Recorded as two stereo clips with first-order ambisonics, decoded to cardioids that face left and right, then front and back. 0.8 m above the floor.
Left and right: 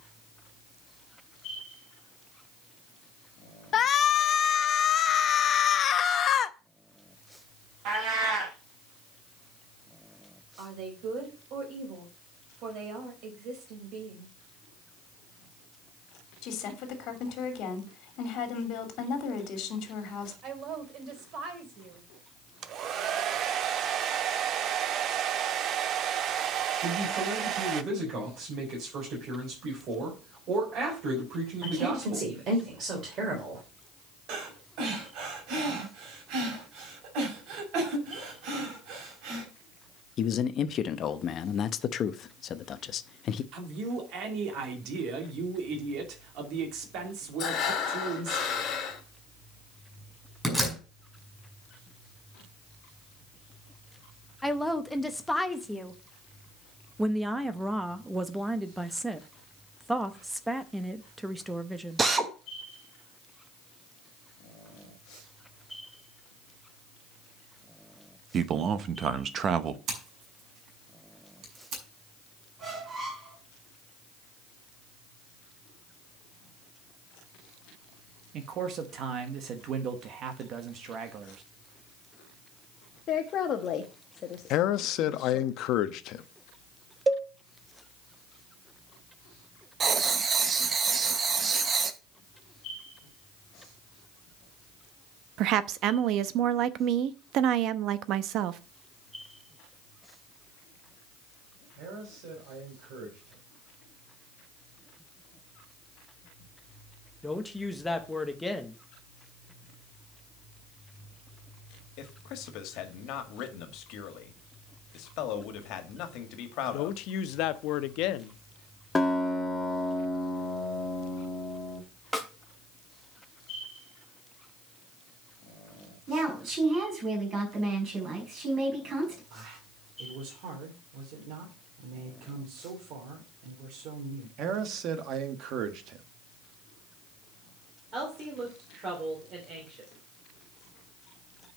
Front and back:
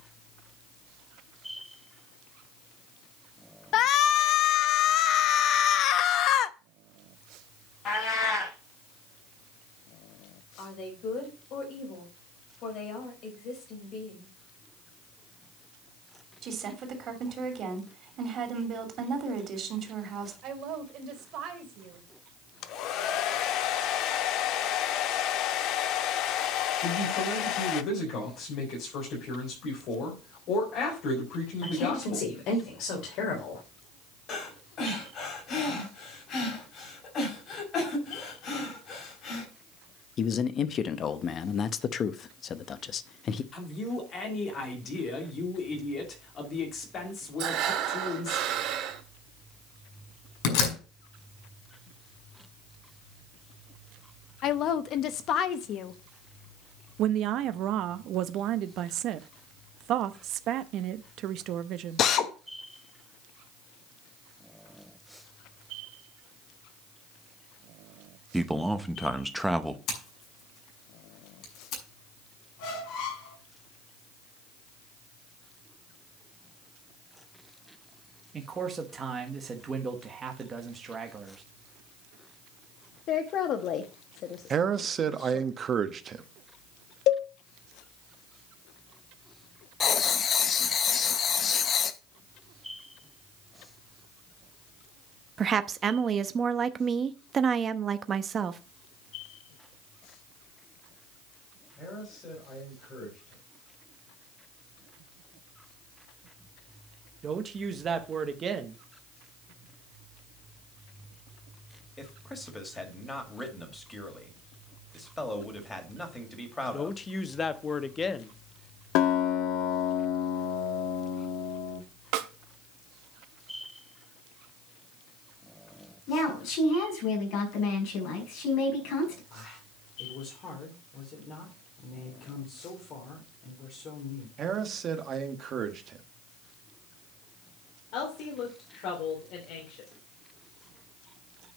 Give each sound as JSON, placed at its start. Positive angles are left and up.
{"t": 3.7, "sound": "a shout", "azimuth_deg": 35, "distance_m": 0.6}
{"t": 7.8, "sound": "a cat meowing", "azimuth_deg": -55, "distance_m": 4.0}
{"t": 10.6, "sound": "a woman speaking", "azimuth_deg": -50, "distance_m": 4.5}
{"t": 16.4, "sound": "a woman speaking", "azimuth_deg": 130, "distance_m": 3.0}
{"t": 20.4, "sound": "a woman speaking", "azimuth_deg": -135, "distance_m": 3.5}
{"t": 22.6, "sound": "a hair dryer", "azimuth_deg": -40, "distance_m": 0.7}
{"t": 26.8, "sound": "a man speaking", "azimuth_deg": -40, "distance_m": 4.5}
{"t": 31.6, "sound": "a woman speaking", "azimuth_deg": -35, "distance_m": 3.5}
{"t": 34.3, "sound": "breathing", "azimuth_deg": -55, "distance_m": 4.5}
{"t": 40.2, "sound": "a man speaking", "azimuth_deg": 50, "distance_m": 0.7}
{"t": 43.5, "sound": "a man speaking", "azimuth_deg": -60, "distance_m": 2.5}
{"t": 47.4, "sound": "breathing", "azimuth_deg": 150, "distance_m": 2.5}
{"t": 50.4, "sound": "a door slam", "azimuth_deg": 0, "distance_m": 5.0}
{"t": 54.4, "sound": "a woman speaking", "azimuth_deg": 5, "distance_m": 0.9}
{"t": 57.0, "sound": "a woman speaking", "azimuth_deg": -170, "distance_m": 0.7}
{"t": 62.0, "sound": "a drill", "azimuth_deg": -25, "distance_m": 1.1}
{"t": 68.3, "sound": "a man speaking", "azimuth_deg": -95, "distance_m": 0.7}
{"t": 69.9, "sound": "scissors", "azimuth_deg": -45, "distance_m": 6.5}
{"t": 72.6, "sound": "a squeak", "azimuth_deg": -15, "distance_m": 4.5}
{"t": 78.3, "sound": "a man speaking", "azimuth_deg": -115, "distance_m": 1.2}
{"t": 83.1, "sound": "a woman speaking", "azimuth_deg": 40, "distance_m": 1.0}
{"t": 84.5, "sound": "a man speaking", "azimuth_deg": 120, "distance_m": 0.8}
{"t": 87.1, "sound": "a cowbell", "azimuth_deg": -20, "distance_m": 0.8}
{"t": 89.8, "sound": "writing", "azimuth_deg": -40, "distance_m": 0.6}
{"t": 95.4, "sound": "a woman speaking", "azimuth_deg": -120, "distance_m": 0.7}
{"t": 101.8, "sound": "a man speaking", "azimuth_deg": -65, "distance_m": 4.0}
{"t": 107.2, "sound": "a woman speaking", "azimuth_deg": 165, "distance_m": 0.9}
{"t": 112.0, "sound": "a man speaking", "azimuth_deg": 80, "distance_m": 1.9}
{"t": 116.7, "sound": "a woman speaking", "azimuth_deg": 70, "distance_m": 0.8}
{"t": 119.0, "sound": "a guitar", "azimuth_deg": 10, "distance_m": 1.3}
{"t": 122.1, "sound": "a snare drum", "azimuth_deg": -175, "distance_m": 1.2}
{"t": 126.1, "sound": "a woman speaking", "azimuth_deg": -35, "distance_m": 5.5}
{"t": 129.3, "sound": "a man speaking", "azimuth_deg": -55, "distance_m": 3.0}
{"t": 134.4, "sound": "a man speaking", "azimuth_deg": -125, "distance_m": 1.3}
{"t": 137.9, "sound": "a woman speaking", "azimuth_deg": -30, "distance_m": 3.0}